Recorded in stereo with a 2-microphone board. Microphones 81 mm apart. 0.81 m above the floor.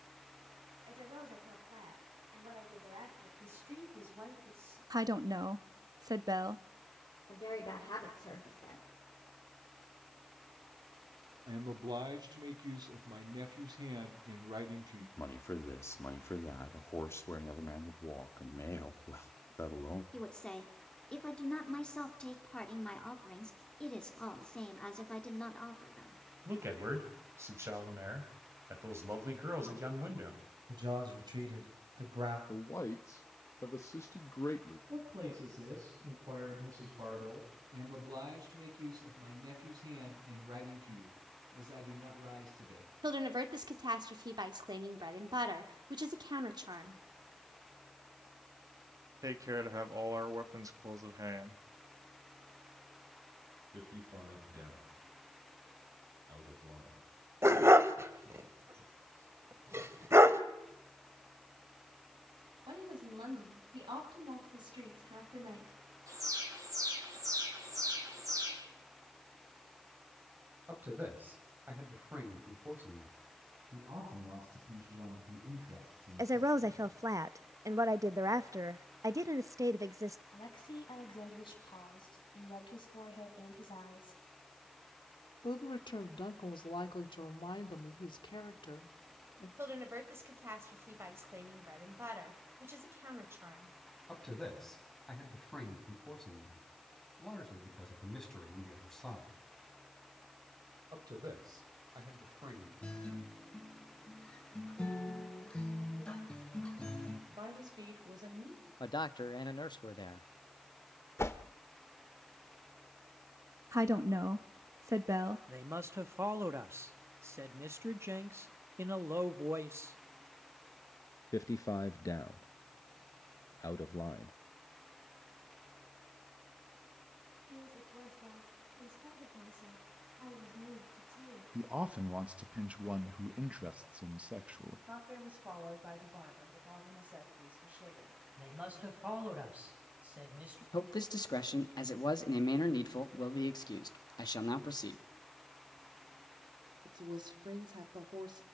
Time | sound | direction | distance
0.9 | a woman speaking | 85° right | 5.5 m
3.4 | a woman speaking | 30° right (ahead or behind) | 5 m
4.9 | a woman speaking | 50° right (ahead or behind) | 0.8 m
7.3 | a woman speaking | 65° left (ahead or behind) | 3.5 m
11.5 | a man speaking | 60° right (ahead or behind) | 2.5 m
15.2 | a man speaking | 30° left (ahead or behind) | 1.7 m
20.1 | a woman speaking | 10° left (ahead or behind) | 2 m
26.4 | a man speaking | 35° right (ahead or behind) | 4.5 m
30.7 | a man speaking | 65° right (ahead or behind) | 4 m
32.5 | a man speaking | 35° left (ahead or behind) | 1.0 m
34.9 | a man speaking | 50° right (ahead or behind) | 8 m
37.7 | a man speaking | 55° right (ahead or behind) | 8.5 m
43.0 | a woman speaking | 65° right (ahead or behind) | 1.9 m
49.2 | a man speaking | 45° right (ahead or behind) | 1.6 m
53.7 | a man speaking | 45° right (ahead or behind) | 6.5 m
57.4 | a dog barking | 30° right (ahead or behind) | 1.5 m
62.7 | a woman speaking | 70° right (ahead or behind) | 6 m
66.1 | an alarm | 50° right (ahead or behind) | 8 m
70.7 | a man speaking | 25° right (ahead or behind) | 5 m
73.7 | a man speaking | 40° right (ahead or behind) | 8 m
76.2 | a woman speaking | 45° right (ahead or behind) | 0.6 m
80.3 | a woman speaking | 80° left | 5 m
85.4 | a woman speaking | 75° left (ahead or behind) | 1.7 m
89.6 | a woman speaking | 30° right (ahead or behind) | 3.5 m
94.1 | a man speaking | 5° left (ahead or behind) | 6.5 m
100.9 | a man speaking | 55° right (ahead or behind) | 4.5 m
102.8 | a guitar | 15° left (ahead or behind) | 4.5 m
107.3 | a woman speaking | 55° right (ahead or behind) | 4.5 m
108.8 | a man speaking | 65° left (ahead or behind) | 0.9 m
111.2 | a whoosh | 35° left (ahead or behind) | 1.2 m
113.7 | a woman speaking | 40° right (ahead or behind) | 0.9 m
115.5 | a man speaking | 35° right (ahead or behind) | 1.1 m
121.3 | a man speaking | 40° left (ahead or behind) | 0.5 m
127.5 | a woman speaking | 25° right (ahead or behind) | 7.5 m
131.5 | a man speaking | 15° right (ahead or behind) | 1.1 m
134.9 | a woman speaking | 20° right (ahead or behind) | 5.5 m
138.4 | a man speaking | 20° right (ahead or behind) | 5 m
140.7 | a man speaking | 60° left (ahead or behind) | 1.4 m
146.8 | a woman speaking | 65° right (ahead or behind) | 2 m